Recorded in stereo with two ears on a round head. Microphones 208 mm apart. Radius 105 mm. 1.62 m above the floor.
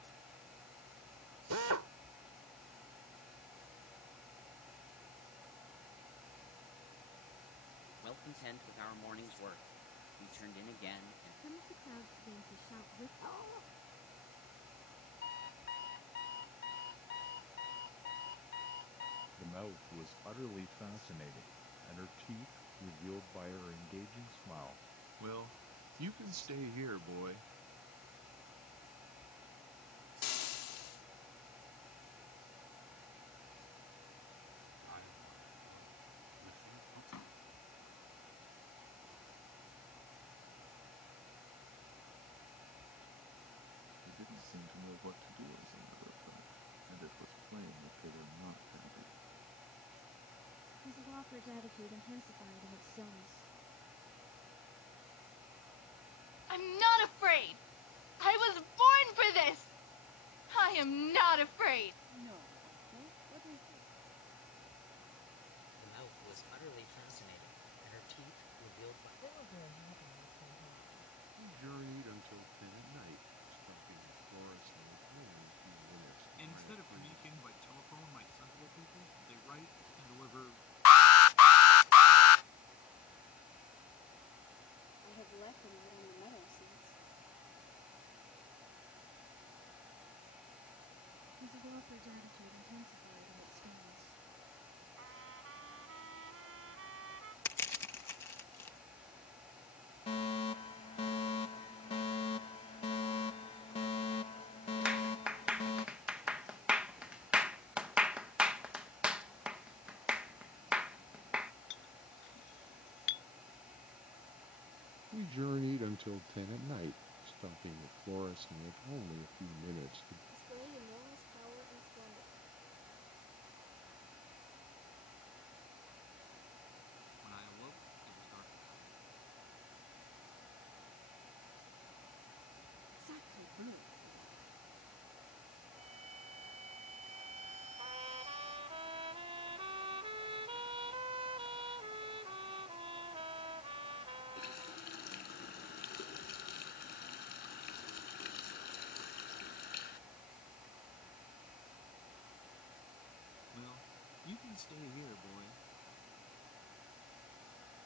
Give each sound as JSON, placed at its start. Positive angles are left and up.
{"t": 1.5, "sound": "a drill", "side_deg": -80}
{"t": 8.0, "sound": "a man speaking", "side_deg": 45}
{"t": 11.4, "sound": "a woman speaking", "side_deg": 15}
{"t": 13.2, "sound": "a dog barking", "side_deg": 75}
{"t": 15.2, "sound": "an alarm clock", "side_deg": 50}
{"t": 19.4, "sound": "a man speaking", "side_deg": -5}
{"t": 25.2, "sound": "a man speaking", "side_deg": -70}
{"t": 30.2, "sound": "frying", "side_deg": 75}
{"t": 34.6, "sound": "a man speaking", "side_deg": -80}
{"t": 37.1, "sound": "a door slam", "side_deg": 85}
{"t": 44.0, "sound": "a man speaking", "side_deg": -60}
{"t": 50.8, "sound": "a woman speaking", "side_deg": -5}
{"t": 56.5, "sound": "a shout", "side_deg": 85}
{"t": 62.1, "sound": "a woman speaking", "side_deg": -20}
{"t": 65.8, "sound": "a man speaking", "side_deg": 55}
{"t": 69.2, "sound": "a woman speaking", "side_deg": 30}
{"t": 71.4, "sound": "a man speaking", "side_deg": -60}
{"t": 76.4, "sound": "a man speaking", "side_deg": 5}
{"t": 80.8, "sound": "an alarm", "side_deg": 75}
{"t": 85.0, "sound": "a woman speaking", "side_deg": 20}
{"t": 91.4, "sound": "a woman speaking", "side_deg": -45}
{"t": 95.0, "sound": "a trumpet", "side_deg": -60}
{"t": 97.5, "sound": "crushing", "side_deg": 10}
{"t": 100.1, "sound": "a fire alarm", "side_deg": 25}
{"t": 104.8, "sound": "a clap", "side_deg": -5}
{"t": 111.7, "sound": "a clink", "side_deg": 55}
{"t": 115.1, "sound": "a man speaking", "side_deg": -20}
{"t": 120.3, "sound": "a woman speaking", "side_deg": -25}
{"t": 127.2, "sound": "a man speaking", "side_deg": 60}
{"t": 133.0, "sound": "a woman speaking", "side_deg": -80}
{"t": 135.8, "sound": "a violin", "side_deg": -30}
{"t": 137.8, "sound": "a trumpet", "side_deg": -25}
{"t": 144.4, "sound": "a running tap", "side_deg": 45}
{"t": 153.5, "sound": "a man speaking", "side_deg": 25}